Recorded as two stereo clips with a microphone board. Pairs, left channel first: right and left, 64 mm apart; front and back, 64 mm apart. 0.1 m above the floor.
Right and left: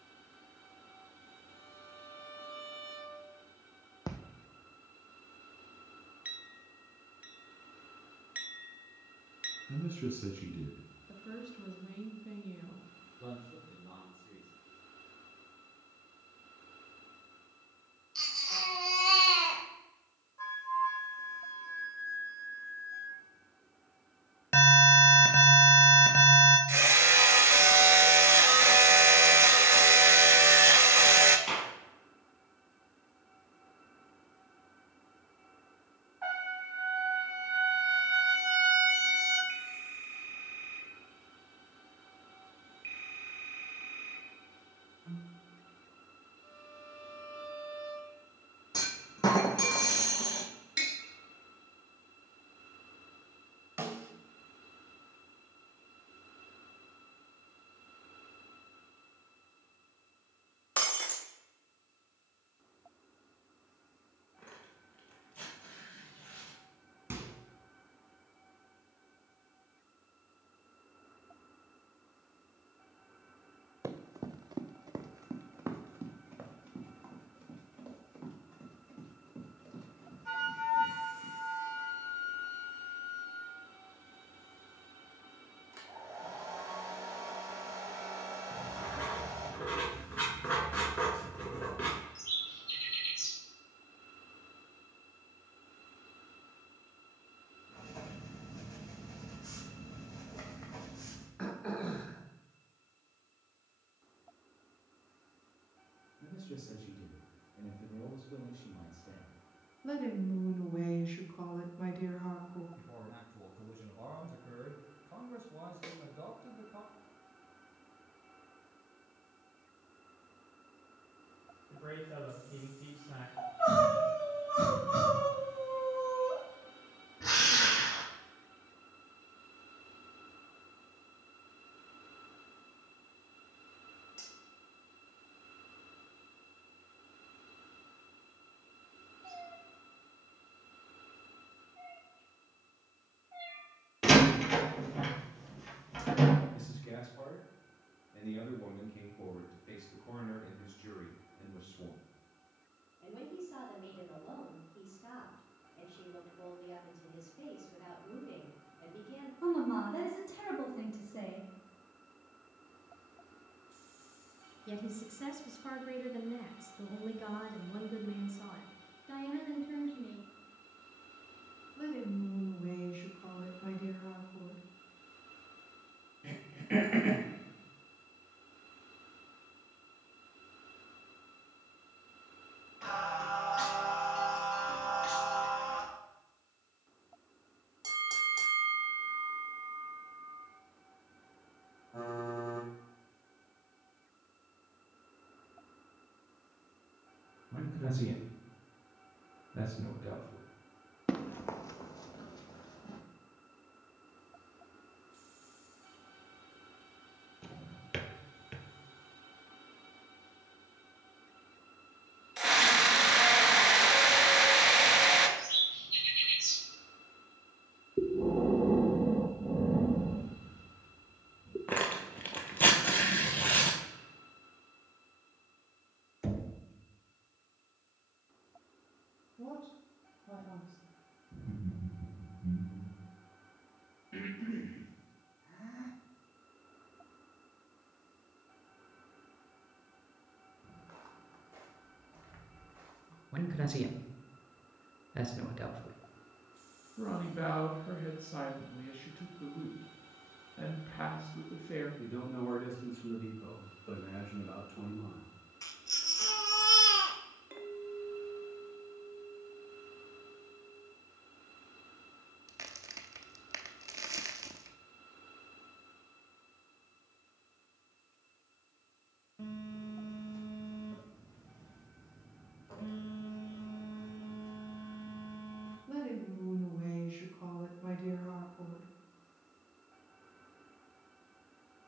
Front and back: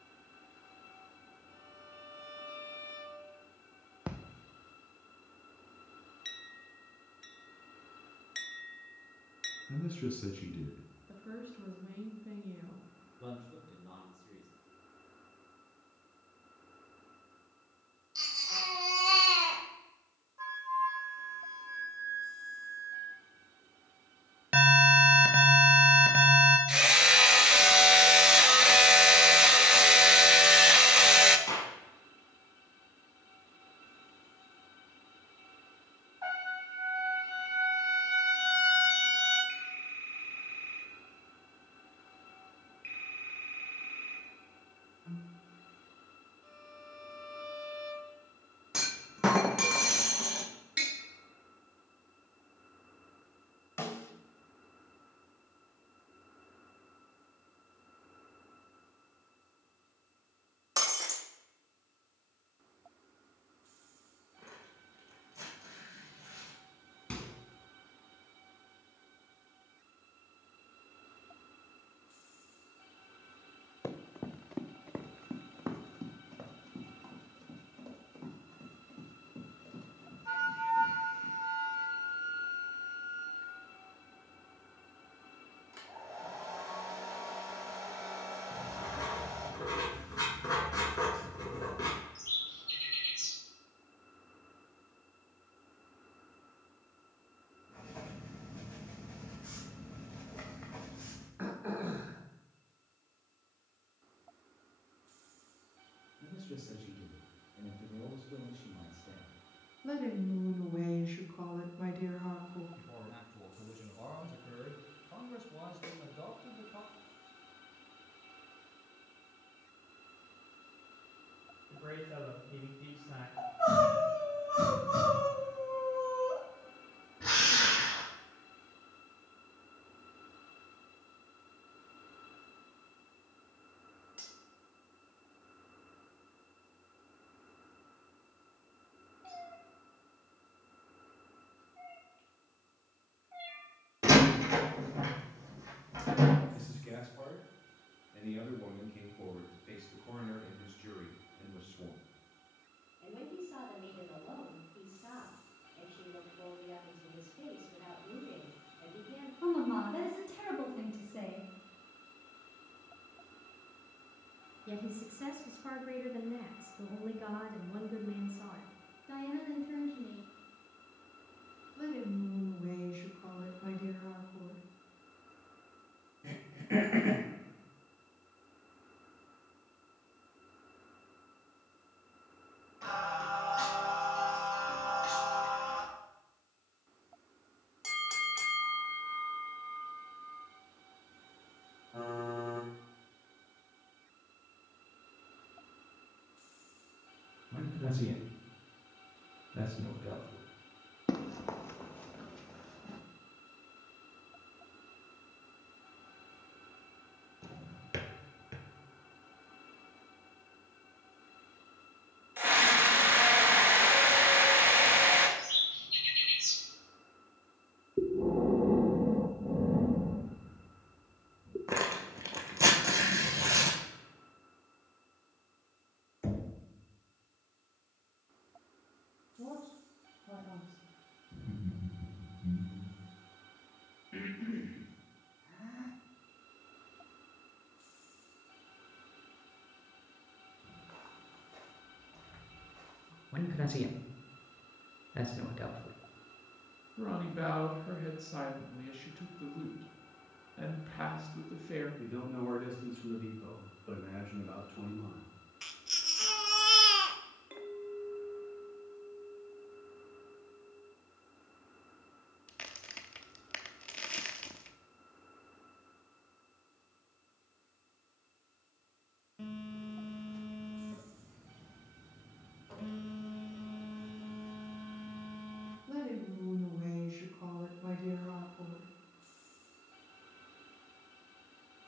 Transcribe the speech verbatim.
The mistress said she did. The first was Wang Fengyu. Lunch looked at nodding seriously. The mistress said she did, and if the girl was willing, she might stay. Let him moon away, as you call it, my dear Haku. Before an actual collision of arms occurred, Congress wisely adopted the co- The gray fellow, eating deep snack. Missus Gaspard and the other woman came forward to face the coroner and his jury and was sworn. And when he saw the maiden alone, he stopped, and she looked boldly up into his face without moving, and began, "Oh, Mamma, that is a terrible thing to say." Yet his success was far greater than Nat's, though only God and one good man saw it. Diana then turned to me. Let him moon away, as you call it, my dear Harcourt. Maltrazieren. That's no doubt for it. What? I asked. When could I see him? That's no doubt for it. Ronnie bowed her head silently as she took the lute and passed with the fair. We don't know our distance from the depot, but imagine about twenty miles. Let him moon away, as you call it, my dear Harcourt.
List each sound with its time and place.
1.5 s a violin: 50° right, 2.5 m
4.1 s a splash: 110° right, 0.6 m
6.2 s a clink: 75° left, 0.8 m
9.7 s a man speaking: 55° left, 1.3 m
11.1 s a woman speaking: 160° left, 1.3 m
13.2 s a man speaking: 110° left, 1.4 m
18.1 s a baby crying: 175° right, 1.8 m
20.4 s a flute: 135° right, 0.9 m
24.5 s an alarm: 125° right, 1.2 m
26.7 s hammering: 105° left, 0.6 m
31.5 s a clap: 10° right, 1.6 m
36.2 s a trumpet: 160° left, 1.9 m
39.5 s a phone ringing: 50° right, 1.7 m
45.0 s a piano: 130° left, 4 m
46.4 s a violin: 95° right, 1.2 m
48.7 s a clunk: 100° right, 1.0 m
50.8 s tapping: 140° left, 1.8 m
53.8 s a snare drum: 45° left, 0.8 m
60.8 s breaking glass: 160° right, 1.1 m
64.4 s tearing paper: 155° right, 2 m
67.1 s a microwave: 65° left, 1.3 m
73.8 s running footsteps: 45° left, 0.7 m; by 81.2 s 165° left, 4.5 m
80.2 s a flute: straight behind, 2.5 m
85.7 s a hair dryer: 140° left, 1.5 m
88.5 s writing: 30° right, 3 m
92.2 s a bird: 45° right, 1.9 m
97.7 s writing: 70° right, 1.5 m
101.4 s throat clearing: 150° right, 1.2 m
106.2 s a man speaking: 80° right, 3.5 m
109.8 s a woman speaking: 40° right, 1.2 m
112.8 s a man speaking: 80° left, 1.3 m
115.8 s a snare drum: 15° right, 0.9 m
121.7 s a man speaking: 170° right, 3 m
123.4 s crying: 35° right, 3.5 m
127.2 s a drill: 70° right, 4 m
134.2 s cutlery clinking: 125° right, 1.4 m
139.2 s a cat meowing: 120° left, 2 m
144.0 s a door slam: 175° right, 1.4 m
146.5 s a man speaking: 75° right, 2.5 m
153.0 s a woman speaking: 60° right, 2.5 m
159.4 s a woman speaking: 70° right, 2.5 m
164.7 s a woman speaking: 160° right, 1.2 m
169.1 s a woman speaking: 30° right, 1.2 m
171.8 s a woman speaking: 50° right, 1.9 m
176.2 s throat clearing: 160° left, 1.7 m
182.8 s singing: 170° left, 3 m
187.8 s a bell: 100° left, 0.8 m
191.9 s typing on a keyboard: 115° right, 2.5 m
197.5 s a man speaking: 120° left, 3 m
201.1 s running footsteps: 10° right, 0.5 m; by 203.0 s 85° right, 1.4 m
207.4 s a drawer: 175° right, 0.8 m
212.4 s a scream: 165° left, 1.2 m
215.4 s a bird: 135° left, 3 m
218.0 s breathing: 160° left, 0.7 m
221.7 s tearing paper: 150° right, 0.9 m
226.2 s knocking: 10° left, 1.0 m
229.4 s a woman speaking: 30° right, 3 m
231.3 s laughter: 105° left, 1.8 m
234.1 s breathing: 60° right, 2.5 m
240.6 s footsteps: 135° left, 2.5 m; by 243.2 s 165° left, 2.5 m
243.3 s a man speaking: 30° left, 1.1 m
247.0 s a woman speaking: 85° right, 1.2 m
252.0 s a man speaking: 115° right, 2.5 m
255.6 s a baby crying: 95° right, 0.7 m
257.5 s a clink: 125° left, 0.8 m
262.5 s a crack: 70° left, 0.5 m
269.4 s a phone buzzing: 85° right, 1.3 m
275.9 s a woman speaking: 160° left, 2.5 m